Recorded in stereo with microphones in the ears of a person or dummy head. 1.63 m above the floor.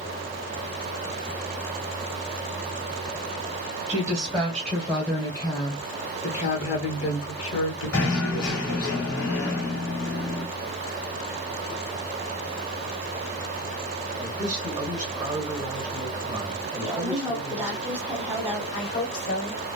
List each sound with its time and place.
3.9 s a woman speaking: 15° right (ahead or behind), 1.5 m; by 8.9 s 85° left, 2.0 m
7.9 s knocking: 80° left, 2 m
14.2 s a man speaking: 25° right (ahead or behind), 1.7 m
16.8 s a woman speaking: 5° right (ahead or behind), 1.5 m
18.7 s a woman speaking: 75° left (ahead or behind), 1.9 m